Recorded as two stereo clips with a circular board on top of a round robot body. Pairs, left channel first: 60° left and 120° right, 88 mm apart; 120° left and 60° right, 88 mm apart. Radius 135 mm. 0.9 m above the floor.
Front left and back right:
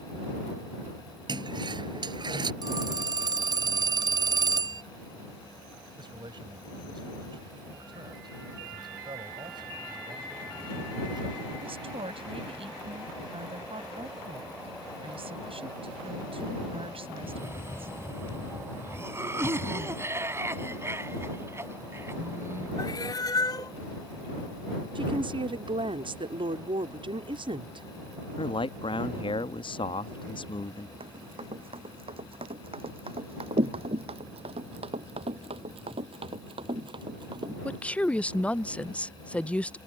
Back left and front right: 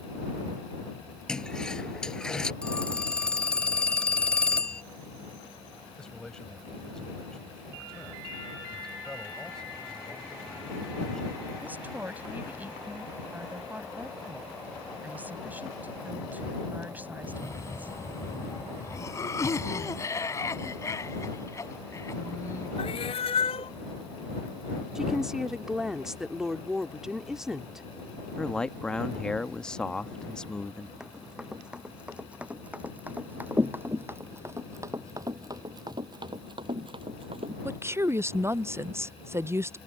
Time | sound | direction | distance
1.3 | a toilet flushing | 160° right | ?
2.6 | a phone ringing | 160° right | ?
6.0 | a man speaking | 155° right | ?
11.6 | a woman speaking | 130° right | ?
17.2 | a cough | 175° left | ?
22.8 | a cat meowing | 105° left | ?
24.9 | a woman speaking | 145° right | ?
28.4 | a man speaking | 40° left | ?
31.0 | running footsteps | 140° right | ?
37.6 | a woman speaking | 10° right | ?